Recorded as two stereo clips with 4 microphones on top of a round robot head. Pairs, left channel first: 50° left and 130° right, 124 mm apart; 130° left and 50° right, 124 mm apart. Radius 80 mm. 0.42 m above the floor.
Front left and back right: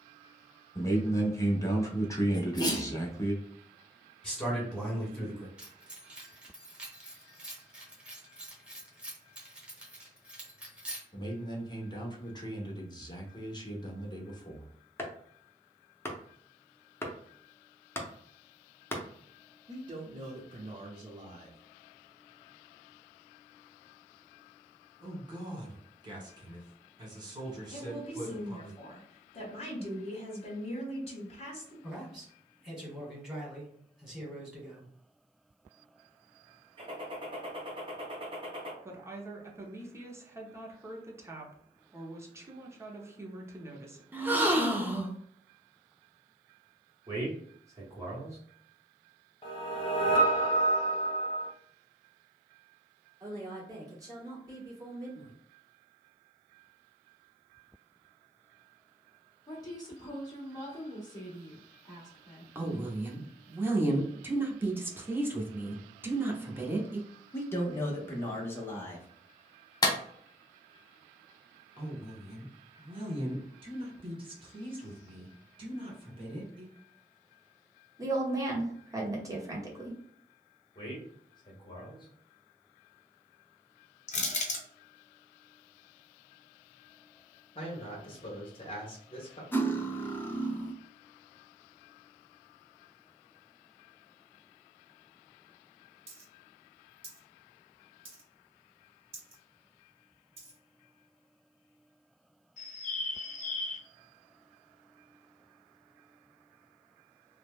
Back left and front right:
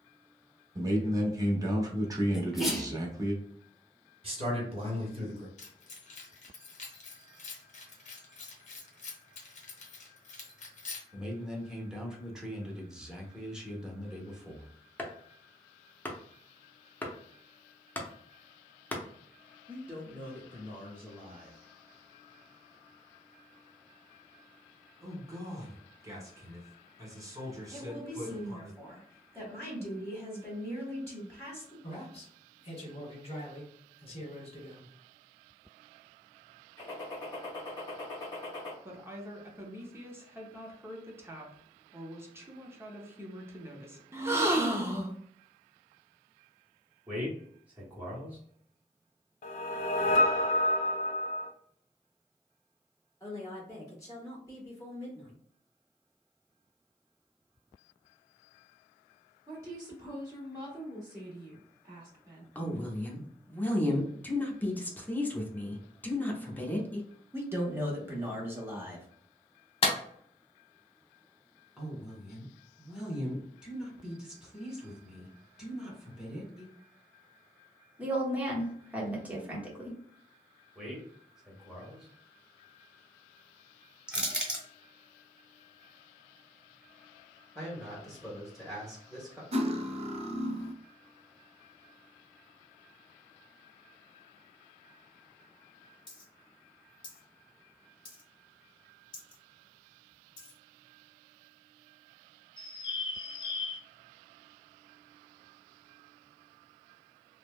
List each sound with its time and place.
0.8 s a man speaking: 5° right, 1.0 m
2.3 s a sneeze: 35° left, 1.1 m
4.2 s a man speaking: 35° right, 2.0 m
5.6 s keys jangling: 150° left, 1.0 m
11.1 s a man speaking: 30° left, 1.0 m
15.0 s chopping: 80° left, 0.7 m
19.7 s a man speaking: 120° right, 0.9 m
25.0 s a man speaking: 100° right, 1.4 m
27.7 s a woman speaking: 40° left, 1.2 m
31.8 s a man speaking: 145° left, 1.6 m
36.8 s a gunshot: 175° right, 1.3 m
38.9 s a woman speaking: 95° right, 0.8 m
44.1 s a gasp: 80° right, 0.6 m
47.1 s a man speaking: 110° right, 1.1 m
49.4 s a whoosh: 105° left, 0.7 m
53.2 s a woman speaking: straight behind, 1.8 m
59.5 s a woman speaking: 5° left, 1.1 m
62.5 s a woman speaking: 175° right, 0.8 m
67.3 s a man speaking: straight ahead, 0.8 m
69.8 s a clap: 105° left, 0.9 m
71.8 s a woman speaking: 135° right, 1.8 m
78.0 s a woman speaking: 120° right, 1.1 m
80.8 s a man speaking: 35° left, 1.2 m
84.1 s crushing: 30° left, 1.1 m
87.5 s a man speaking: 40° left, 1.0 m
89.5 s cutlery clinking: 20° right, 0.6 m
96.1 s a dropped coin: 175° right, 1.5 m
102.6 s a bird: 75° left, 0.6 m